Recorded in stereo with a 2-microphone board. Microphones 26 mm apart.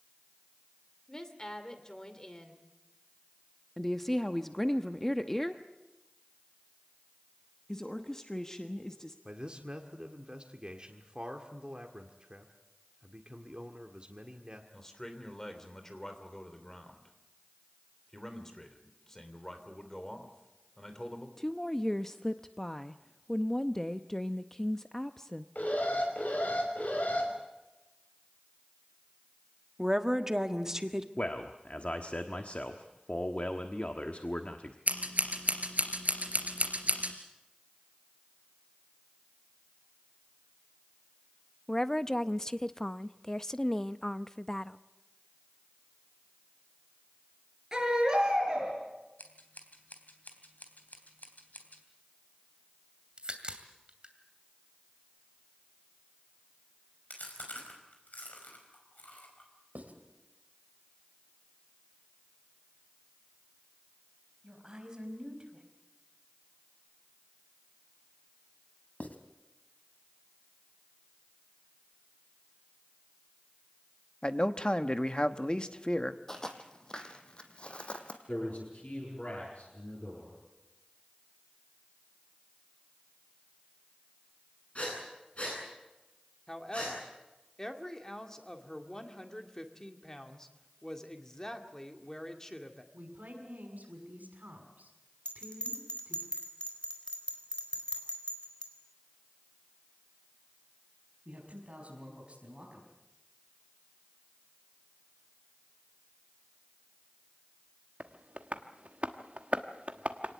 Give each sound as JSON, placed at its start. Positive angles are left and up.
{"t": 1.1, "sound": "a woman speaking", "side_deg": 25, "distance_m": 2.5}
{"t": 3.8, "sound": "a woman speaking", "side_deg": 10, "distance_m": 0.8}
{"t": 7.7, "sound": "a woman speaking", "side_deg": 20, "distance_m": 1.1}
{"t": 9.2, "sound": "a man speaking", "side_deg": -35, "distance_m": 1.7}
{"t": 14.7, "sound": "a man speaking", "side_deg": 15, "distance_m": 3.0}
{"t": 21.4, "sound": "a woman speaking", "side_deg": 15, "distance_m": 0.6}
{"t": 25.6, "sound": "an alarm", "side_deg": 75, "distance_m": 5.5}
{"t": 29.8, "sound": "a woman speaking", "side_deg": -20, "distance_m": 1.5}
{"t": 31.2, "sound": "a man speaking", "side_deg": 55, "distance_m": 1.2}
{"t": 34.9, "sound": "scissors", "side_deg": -60, "distance_m": 2.5}
{"t": 41.7, "sound": "a woman speaking", "side_deg": 20, "distance_m": 0.5}
{"t": 47.7, "sound": "a baby crying", "side_deg": -20, "distance_m": 7.5}
{"t": 49.2, "sound": "scissors", "side_deg": 85, "distance_m": 3.0}
{"t": 53.2, "sound": "a crack", "side_deg": -35, "distance_m": 2.5}
{"t": 57.1, "sound": "chewing", "side_deg": 70, "distance_m": 5.0}
{"t": 59.8, "sound": "writing", "side_deg": -75, "distance_m": 3.5}
{"t": 64.4, "sound": "a woman speaking", "side_deg": -25, "distance_m": 5.0}
{"t": 69.0, "sound": "writing", "side_deg": 65, "distance_m": 1.9}
{"t": 74.2, "sound": "a man speaking", "side_deg": 35, "distance_m": 1.0}
{"t": 76.3, "sound": "footsteps", "side_deg": 20, "distance_m": 2.0}
{"t": 78.3, "sound": "a man speaking", "side_deg": 60, "distance_m": 10.0}
{"t": 84.8, "sound": "breathing", "side_deg": 50, "distance_m": 10.0}
{"t": 86.5, "sound": "a woman speaking", "side_deg": 20, "distance_m": 2.0}
{"t": 92.9, "sound": "a woman speaking", "side_deg": -80, "distance_m": 5.5}
{"t": 95.2, "sound": "a bell", "side_deg": 40, "distance_m": 4.0}
{"t": 101.2, "sound": "a man speaking", "side_deg": -45, "distance_m": 5.0}
{"t": 108.0, "sound": "tapping", "side_deg": -55, "distance_m": 1.1}